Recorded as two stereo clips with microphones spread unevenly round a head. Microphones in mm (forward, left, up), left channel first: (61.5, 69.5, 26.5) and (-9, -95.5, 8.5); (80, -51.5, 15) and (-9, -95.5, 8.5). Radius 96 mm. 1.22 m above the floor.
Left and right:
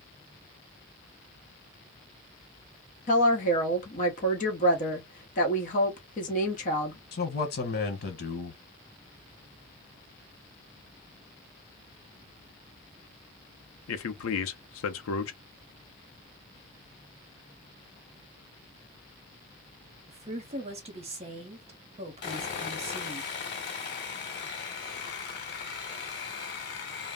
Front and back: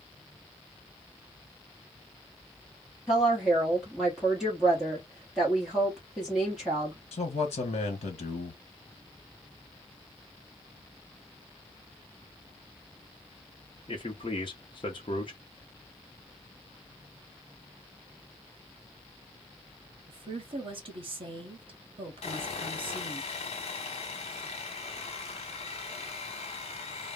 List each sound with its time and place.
3.1 s a woman speaking: 120° left, 0.9 m
7.1 s a man speaking: 35° left, 1.1 m
13.9 s a man speaking: 90° left, 0.5 m
20.1 s a woman speaking: 160° right, 0.9 m
22.2 s sawing: 40° left, 1.1 m